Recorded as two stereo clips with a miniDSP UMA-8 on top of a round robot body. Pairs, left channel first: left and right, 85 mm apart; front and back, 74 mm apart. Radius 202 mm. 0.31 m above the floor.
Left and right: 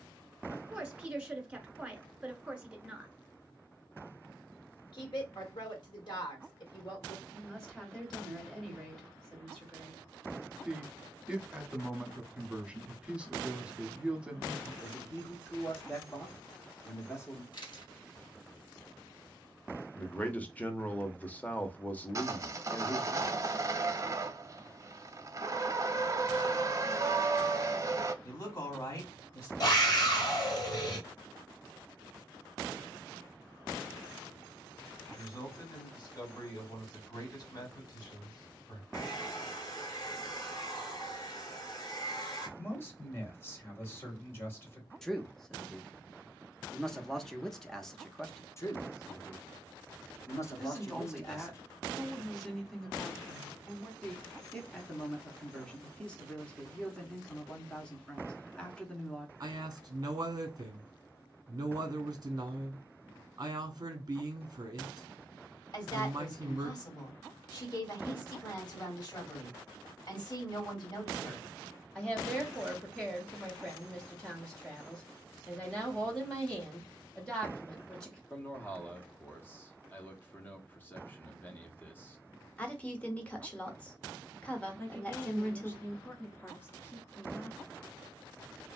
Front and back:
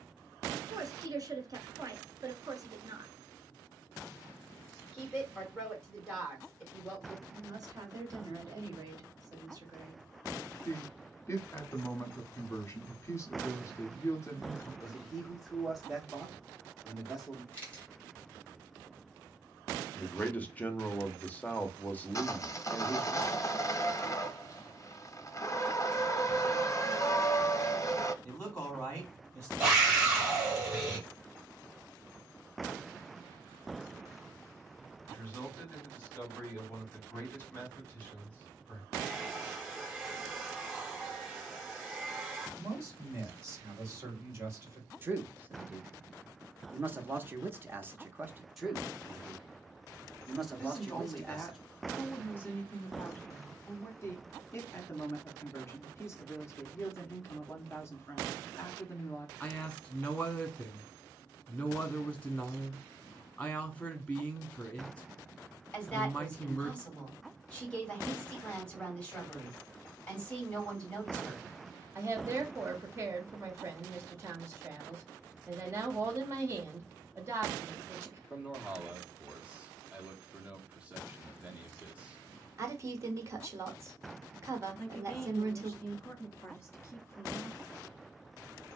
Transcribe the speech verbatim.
Of course, Peter should have kept quiet, but of course he did not. Keep it or throw it to the dogs, if you won't get it. They must have their dinner at any rate, said Mister Gray. If at the moment of conversion a piece of real estate yields an income, was it he who threw us that thought, and the vessel? The greatest general of the South was Lee, and his... You look all right, Mister resulted in the discovery of one of the greatest mathematicians, perhaps. Most myths have a certain justification. True, said the Duke. You must have lost your wits to ask such a question. True, said the Duke. You must have lost your wits to ask. No one knows anything about him, or what he... If at the moment of conversion a piece of real estate yields an income of one thousand francs after the new law... I asked no other thing. No other was denied. I offered being for it. As that was impossible, she gave a hasty glance around the shrubbery, and seeing no one to notice her. I have therefore prepared for my friend, Mister Thomas Travels, as I now hold in my hand, a document which... From Norhala, of course, I looked for no perception of any of this. Add a few thinly cut shallots, cover, like and let simmer until... the important parts keep from laughing.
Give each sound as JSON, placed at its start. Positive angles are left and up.
{"t": 0.5, "sound": "a woman speaking", "azimuth_deg": -170, "distance_m": 1.4}
{"t": 4.9, "sound": "a woman speaking", "azimuth_deg": 85, "distance_m": 1.7}
{"t": 7.3, "sound": "a woman speaking", "azimuth_deg": 180, "distance_m": 1.5}
{"t": 10.7, "sound": "a man speaking", "azimuth_deg": -20, "distance_m": 0.9}
{"t": 14.8, "sound": "a man speaking", "azimuth_deg": 95, "distance_m": 1.3}
{"t": 17.5, "sound": "a camera shutter", "azimuth_deg": 70, "distance_m": 1.7}
{"t": 19.9, "sound": "a man speaking", "azimuth_deg": 40, "distance_m": 0.9}
{"t": 22.1, "sound": "sawing", "azimuth_deg": -45, "distance_m": 0.7}
{"t": 28.2, "sound": "a man speaking", "azimuth_deg": 65, "distance_m": 2.0}
{"t": 29.6, "sound": "a scream", "azimuth_deg": 100, "distance_m": 2.0}
{"t": 35.1, "sound": "a man speaking", "azimuth_deg": 60, "distance_m": 1.8}
{"t": 38.9, "sound": "a hair dryer", "azimuth_deg": 100, "distance_m": 1.9}
{"t": 42.6, "sound": "a man speaking", "azimuth_deg": 135, "distance_m": 1.8}
{"t": 45.0, "sound": "a man speaking", "azimuth_deg": 170, "distance_m": 0.9}
{"t": 48.6, "sound": "a man speaking", "azimuth_deg": 95, "distance_m": 1.1}
{"t": 50.6, "sound": "a woman speaking", "azimuth_deg": 10, "distance_m": 1.3}
{"t": 54.0, "sound": "a man speaking", "azimuth_deg": 20, "distance_m": 1.2}
{"t": 59.4, "sound": "a man speaking", "azimuth_deg": -65, "distance_m": 1.1}
{"t": 65.7, "sound": "a woman speaking", "azimuth_deg": 70, "distance_m": 2.0}
{"t": 72.0, "sound": "a woman speaking", "azimuth_deg": 165, "distance_m": 1.2}
{"t": 78.3, "sound": "a man speaking", "azimuth_deg": 125, "distance_m": 1.1}
{"t": 82.6, "sound": "a woman speaking", "azimuth_deg": 160, "distance_m": 1.3}
{"t": 84.8, "sound": "a woman speaking", "azimuth_deg": 40, "distance_m": 1.6}